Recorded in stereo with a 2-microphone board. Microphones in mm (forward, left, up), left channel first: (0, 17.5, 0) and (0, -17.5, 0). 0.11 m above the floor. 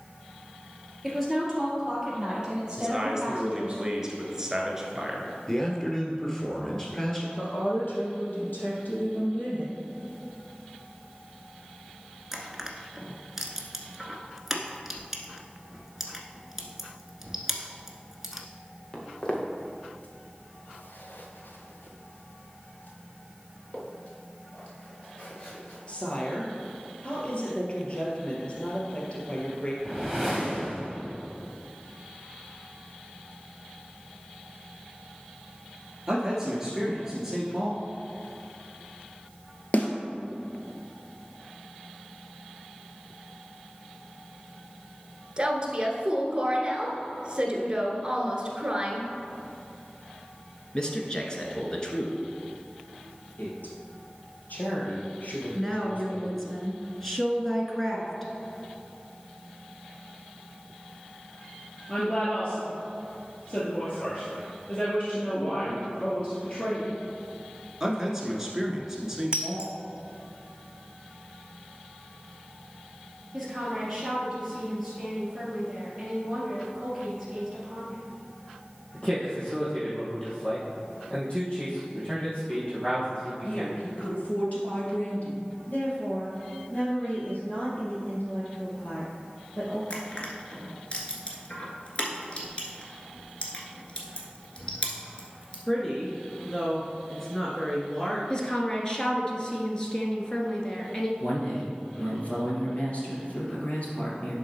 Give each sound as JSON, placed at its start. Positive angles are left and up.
{"t": 1.0, "sound": "a woman speaking", "side_deg": 0, "distance_m": 2.5}
{"t": 2.8, "sound": "a man speaking", "side_deg": -15, "distance_m": 1.3}
{"t": 5.5, "sound": "a man speaking", "side_deg": 20, "distance_m": 1.9}
{"t": 7.3, "sound": "a woman speaking", "side_deg": 65, "distance_m": 3.0}
{"t": 12.3, "sound": "crushing", "side_deg": -10, "distance_m": 1.1}
{"t": 18.9, "sound": "footsteps", "side_deg": 20, "distance_m": 2.0}
{"t": 25.9, "sound": "a woman speaking", "side_deg": 30, "distance_m": 2.0}
{"t": 29.9, "sound": "a whoosh", "side_deg": 5, "distance_m": 1.7}
{"t": 36.1, "sound": "a man speaking", "side_deg": -15, "distance_m": 1.5}
{"t": 39.7, "sound": "a snare drum", "side_deg": 50, "distance_m": 1.7}
{"t": 45.4, "sound": "a woman speaking", "side_deg": -30, "distance_m": 1.3}
{"t": 50.7, "sound": "a man speaking", "side_deg": 25, "distance_m": 1.1}
{"t": 53.4, "sound": "a man speaking", "side_deg": 60, "distance_m": 2.5}
{"t": 55.5, "sound": "a woman speaking", "side_deg": 5, "distance_m": 1.4}
{"t": 61.9, "sound": "a woman speaking", "side_deg": 35, "distance_m": 2.0}
{"t": 67.8, "sound": "a man speaking", "side_deg": -10, "distance_m": 1.3}
{"t": 69.3, "sound": "breaking glass", "side_deg": -35, "distance_m": 0.8}
{"t": 73.3, "sound": "a woman speaking", "side_deg": -5, "distance_m": 2.5}
{"t": 78.9, "sound": "a man speaking", "side_deg": 30, "distance_m": 2.5}
{"t": 83.4, "sound": "a woman speaking", "side_deg": 50, "distance_m": 2.0}
{"t": 85.7, "sound": "a woman speaking", "side_deg": 45, "distance_m": 2.5}
{"t": 89.9, "sound": "crushing", "side_deg": 35, "distance_m": 1.5}
{"t": 95.7, "sound": "a woman speaking", "side_deg": 10, "distance_m": 1.3}
{"t": 98.3, "sound": "a woman speaking", "side_deg": 25, "distance_m": 1.4}
{"t": 101.2, "sound": "a man speaking", "side_deg": 45, "distance_m": 2.0}